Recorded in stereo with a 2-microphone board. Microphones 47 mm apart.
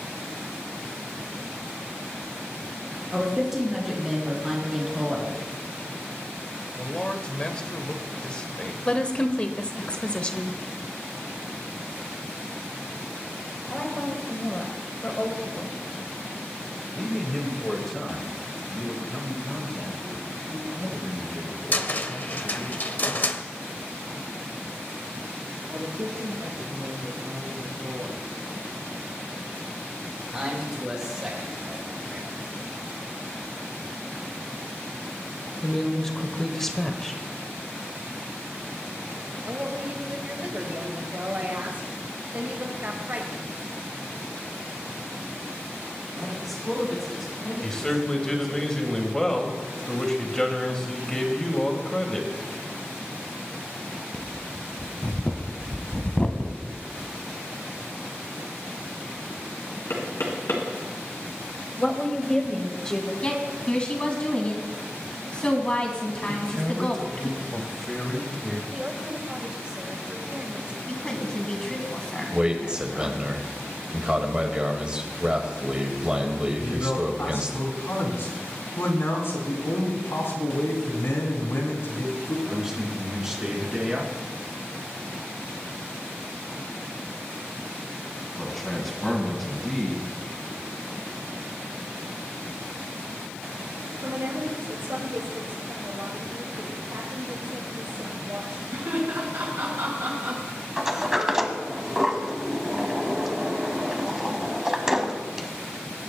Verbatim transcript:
Over fifteen hundred men were finally employed. The Lord's master looked at this faith. Let us complete this exposition. I want to work for old people. Leaving him for a time, you will come in contact with two other individuals. Over fifteen hundred men were finally employed. Time to a second. The meal was quickly dispatched. And what will you do with your liberty, young Joe? I asked. Then he looked half frightened. He certainly did amazingly well, for which he generously gave you all the credit. What will you give me, Julie? Yet here she was doing it. So wide sometimes is the goal. Be couldn't be truthful, sir. Wait, said Ventnor, and caught him by the arm as wrathfully, blindly he strove against them. Who announced that the only possible way for men and women to get food? I was thinking you stayed a day out. Well, transformant indeed. From an evidence at some distance from a lot of people, the captain had said to his son, watch.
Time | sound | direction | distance
3.1 | a woman speaking | 5° right (ahead or behind) | 3.5 m
6.8 | a man speaking | 20° left (ahead or behind) | 1.1 m
8.8 | a woman speaking | 25° left (ahead or behind) | 0.9 m
13.7 | a woman speaking | 30° left (ahead or behind) | 1.5 m
16.9 | a man speaking | 15° left (ahead or behind) | 1.7 m
21.7 | a cupboard door | 40° left (ahead or behind) | 0.7 m
25.7 | a woman speaking | 75° right (ahead or behind) | 5 m
30.3 | a man speaking | 20° right (ahead or behind) | 2 m
35.6 | a woman speaking | 10° left (ahead or behind) | 1.1 m
39.5 | a woman speaking | 40° right (ahead or behind) | 1.7 m
46.1 | a man speaking | centre (ahead or behind) | 5 m
47.6 | a man speaking | 10° left (ahead or behind) | 1.9 m
54.1 | breathing | 25° left (ahead or behind) | 1.0 m
59.9 | knocking | 70° left (ahead or behind) | 2.5 m
61.8 | a woman speaking | 10° left (ahead or behind) | 1.2 m
63.2 | a woman speaking | 25° left (ahead or behind) | 2.5 m
66.3 | a man speaking | 15° left (ahead or behind) | 1.7 m
68.7 | a woman speaking | 25° right (ahead or behind) | 2 m
70.9 | a woman speaking | 15° left (ahead or behind) | 2.5 m
72.3 | a man speaking | 25° right (ahead or behind) | 1.7 m
76.6 | a man speaking | 65° left (ahead or behind) | 4 m
82.5 | a man speaking | 10° right (ahead or behind) | 4 m
88.4 | a man speaking | centre (ahead or behind) | 2.5 m
94.0 | a woman speaking | 70° right (ahead or behind) | 7 m
98.7 | laughter | 55° right (ahead or behind) | 6 m
100.8 | a sliding door | 10° right (ahead or behind) | 1.2 m